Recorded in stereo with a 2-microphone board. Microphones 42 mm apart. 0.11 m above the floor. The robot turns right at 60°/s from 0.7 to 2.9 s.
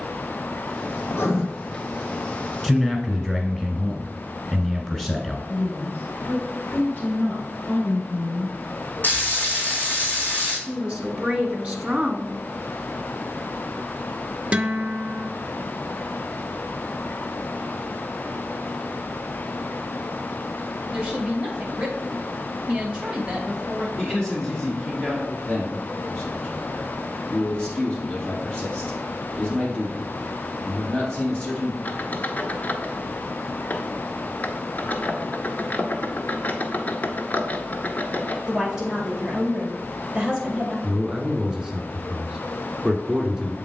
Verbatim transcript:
Soon after, the dragon came home, and the emperor sat down. He was so brave and strong. There should be nothing written. He had tried that before. The innocent Zizi came down with them. You will excuse me if I persist. It is my duty. You have not seen a certain... The wife did not leave her own room. The husband had not... No, I will also sacrifice, for according to the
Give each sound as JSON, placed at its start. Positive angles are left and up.
{"t": 1.1, "sound": "writing", "side_deg": 80, "distance_m": 1.3}
{"t": 2.6, "sound": "a man speaking", "side_deg": 0, "distance_m": 1.6}
{"t": 5.5, "sound": "a woman speaking", "side_deg": 30, "distance_m": 2.0}
{"t": 9.0, "sound": "frying", "side_deg": 40, "distance_m": 2.5}
{"t": 10.7, "sound": "a woman speaking", "side_deg": -25, "distance_m": 1.2}
{"t": 14.5, "sound": "a guitar", "side_deg": -30, "distance_m": 0.5}
{"t": 20.9, "sound": "a woman speaking", "side_deg": -20, "distance_m": 2.0}
{"t": 24.0, "sound": "a man speaking", "side_deg": 15, "distance_m": 2.0}
{"t": 25.5, "sound": "a man speaking", "side_deg": 15, "distance_m": 3.0}
{"t": 31.9, "sound": "a squeak", "side_deg": 40, "distance_m": 0.7}
{"t": 38.5, "sound": "a woman speaking", "side_deg": -15, "distance_m": 3.0}
{"t": 40.8, "sound": "a man speaking", "side_deg": -20, "distance_m": 1.7}